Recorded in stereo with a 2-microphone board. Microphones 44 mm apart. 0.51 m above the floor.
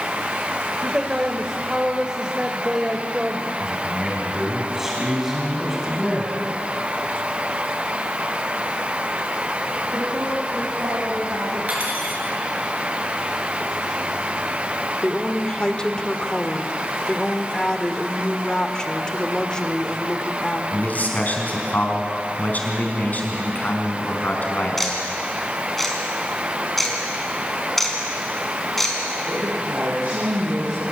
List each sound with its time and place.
0.8 s a man speaking: 25° right (ahead or behind), 1.5 m
3.6 s a man speaking: 10° right (ahead or behind), 4 m
9.9 s a woman speaking: 70° right (ahead or behind), 8 m
11.7 s cutlery clinking: 35° right (ahead or behind), 5 m
15.0 s a woman speaking: 15° left (ahead or behind), 1.7 m
20.7 s a man speaking: 40° left (ahead or behind), 4 m
24.8 s ticking: 10° left (ahead or behind), 4 m
29.3 s a woman speaking: 60° right (ahead or behind), 8 m